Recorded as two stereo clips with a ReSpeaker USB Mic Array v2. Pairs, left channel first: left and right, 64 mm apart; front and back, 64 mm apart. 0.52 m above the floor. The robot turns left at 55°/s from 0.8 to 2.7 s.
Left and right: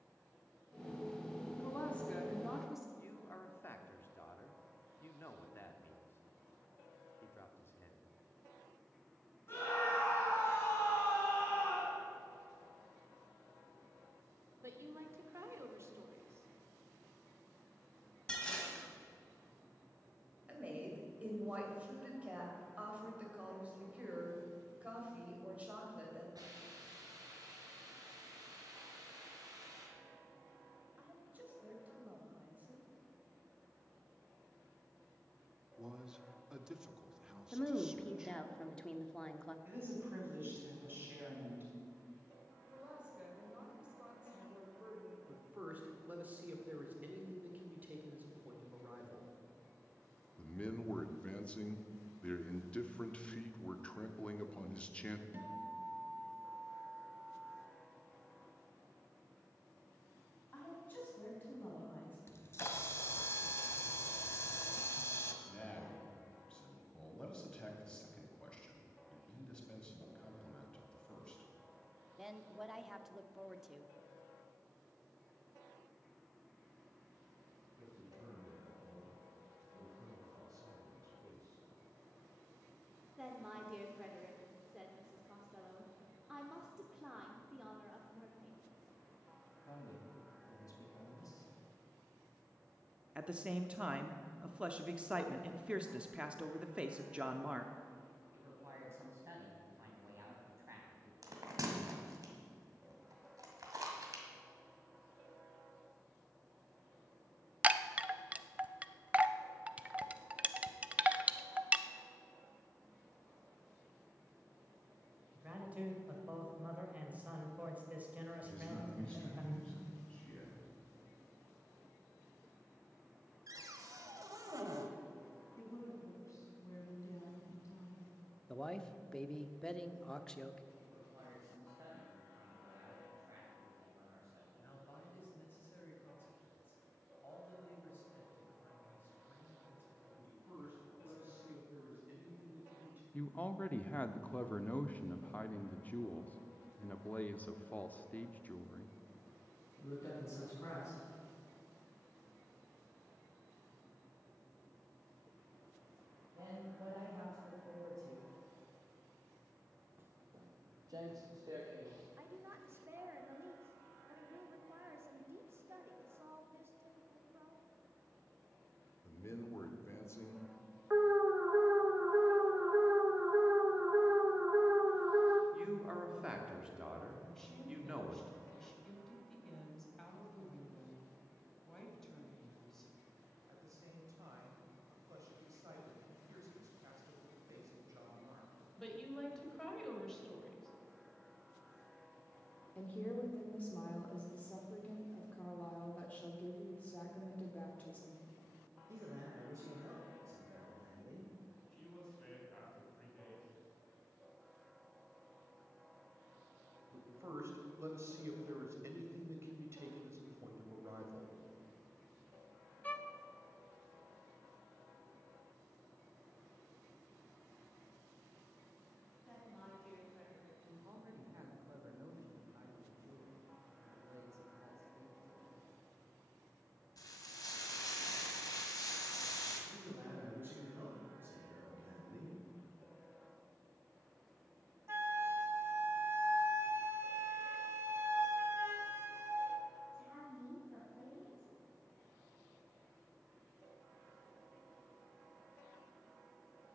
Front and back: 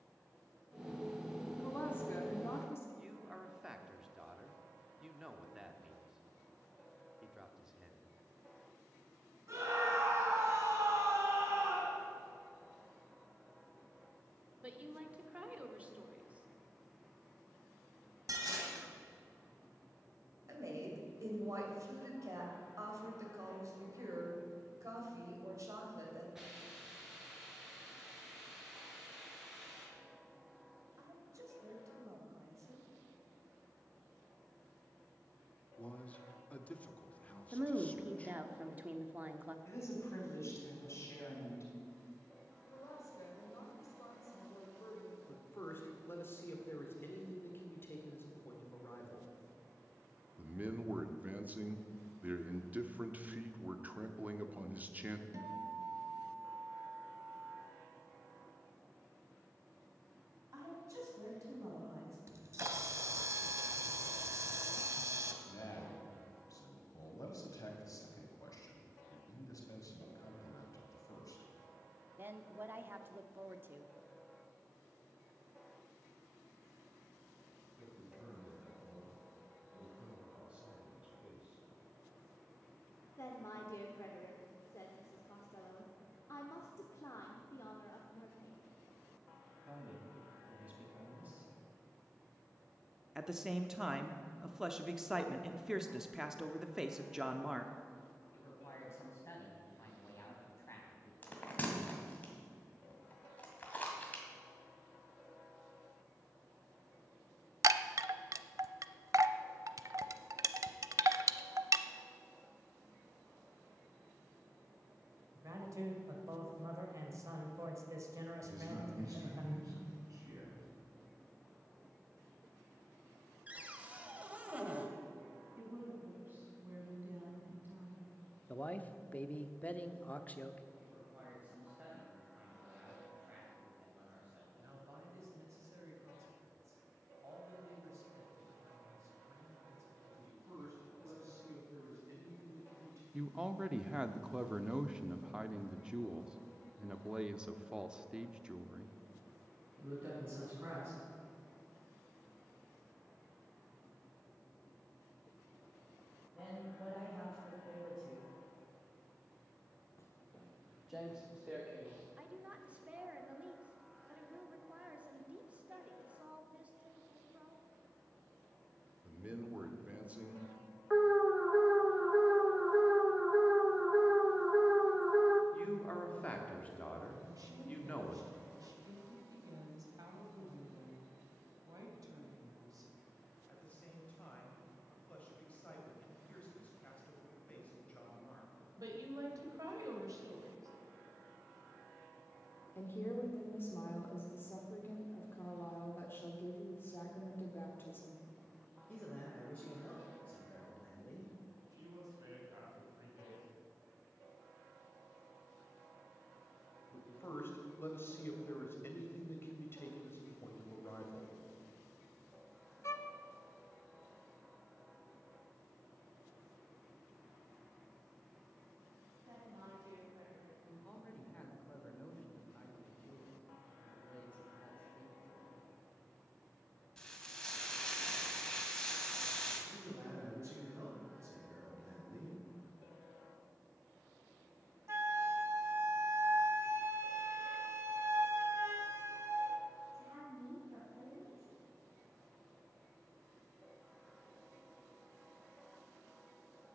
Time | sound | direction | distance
1.6 | a woman speaking | 55° left | 1.2 m
3.0 | a man speaking | 105° left | 1.0 m
9.5 | a scream | 140° left | 4 m
14.6 | a woman speaking | 120° right | 1.3 m
18.3 | dishes clattering | 165° left | 2.5 m
20.5 | a woman speaking | 155° right | 2.5 m
26.4 | a hiss | 100° right | 4 m
31.0 | a woman speaking | 155° right | 2.5 m
35.8 | a man speaking | 25° right | 0.8 m
37.5 | a woman speaking | 150° left | 0.9 m
39.6 | a woman speaking | 40° right | 4 m
42.6 | a woman speaking | 20° right | 2.5 m
45.3 | a man speaking | 35° right | 2.0 m
50.4 | a man speaking | 145° left | 0.8 m
55.3 | a guitar | 150° right | 1.6 m
60.5 | a woman speaking | 150° left | 4.5 m
62.3 | a camera shutter | 140° left | 1.1 m
65.5 | a man speaking | 15° left | 2.5 m
72.2 | a woman speaking | 170° right | 0.7 m
77.8 | a man speaking | 110° right | 3.5 m
83.2 | a woman speaking | 15° right | 1.0 m
89.7 | a man speaking | 115° left | 3 m
93.2 | a man speaking | 115° right | 0.6 m
98.3 | a man speaking | 45° right | 4 m
101.2 | a bell | 65° right | 2 m
107.6 | a chime | 160° right | 0.5 m
115.3 | a man speaking | 155° right | 2 m
118.4 | a man speaking | 160° left | 5.5 m
123.5 | a cupboard door | 115° right | 1.1 m
125.6 | a woman speaking | 125° left | 4.5 m
128.5 | a man speaking | 25° left | 0.7 m
130.8 | a man speaking | 120° right | 3 m
134.6 | a man speaking | 145° left | 3.5 m
140.2 | a man speaking | 150° right | 5 m
143.1 | a man speaking | 115° left | 0.7 m
149.8 | a man speaking | 130° left | 4 m
156.3 | a woman speaking | 95° right | 4 m
160.0 | footsteps | 40° right | 1.0 m
162.2 | a woman speaking | 120° right | 1.4 m
169.0 | a man speaking | 115° left | 1.3 m
170.9 | an alarm | 105° right | 0.6 m
175.5 | a man speaking | 30° right | 1.4 m
177.2 | a woman speaking | 175° left | 3 m
183.5 | a man speaking | 70° right | 3.5 m
188.8 | a woman speaking | 170° left | 2.5 m
192.8 | a woman speaking | 30° left | 1.4 m
198.9 | a man speaking | 65° right | 2.0 m
201.7 | a woman speaking | 165° left | 4.5 m
206.9 | a man speaking | 50° right | 2 m
212.8 | a violin | 25° left | 0.8 m
219.2 | a woman speaking | 170° left | 3 m
220.7 | a man speaking | 65° right | 2.0 m
227.0 | frying | 75° left | 2 m
229.7 | a man speaking | 145° right | 4.5 m
234.9 | a flute | 140° right | 1.0 m
239.9 | a woman speaking | 165° right | 5.5 m